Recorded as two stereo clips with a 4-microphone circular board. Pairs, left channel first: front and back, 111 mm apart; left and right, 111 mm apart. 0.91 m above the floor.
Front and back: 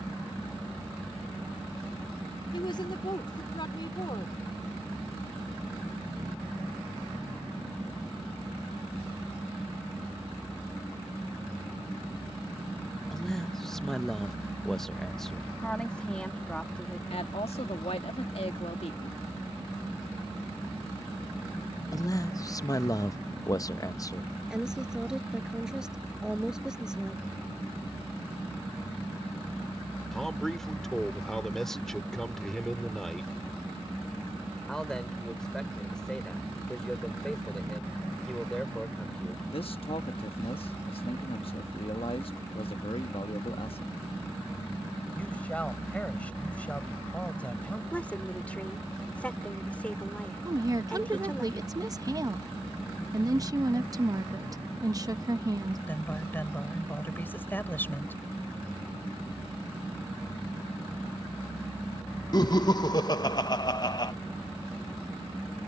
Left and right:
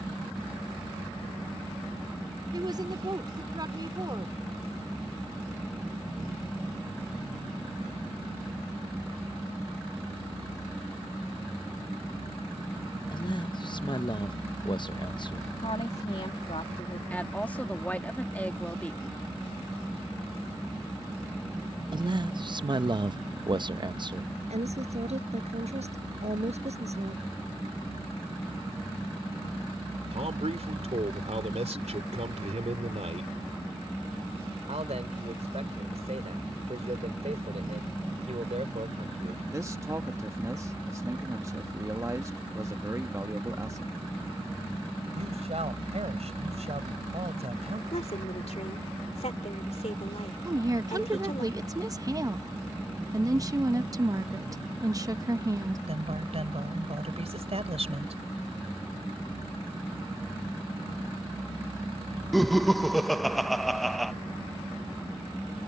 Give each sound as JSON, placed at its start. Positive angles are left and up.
{"t": 2.5, "sound": "a woman speaking", "azimuth_deg": -40}
{"t": 13.1, "sound": "a man speaking", "azimuth_deg": 85}
{"t": 15.6, "sound": "a woman speaking", "azimuth_deg": 80}
{"t": 17.1, "sound": "a woman speaking", "azimuth_deg": 15}
{"t": 21.9, "sound": "a man speaking", "azimuth_deg": -55}
{"t": 24.5, "sound": "a woman speaking", "azimuth_deg": -95}
{"t": 30.1, "sound": "a man speaking", "azimuth_deg": -85}
{"t": 34.7, "sound": "a man speaking", "azimuth_deg": -85}
{"t": 39.5, "sound": "a man speaking", "azimuth_deg": -30}
{"t": 45.1, "sound": "a man speaking", "azimuth_deg": -80}
{"t": 47.9, "sound": "a woman speaking", "azimuth_deg": 75}
{"t": 50.5, "sound": "a woman speaking", "azimuth_deg": -135}
{"t": 55.9, "sound": "a woman speaking", "azimuth_deg": -70}
{"t": 62.3, "sound": "laughter", "azimuth_deg": 0}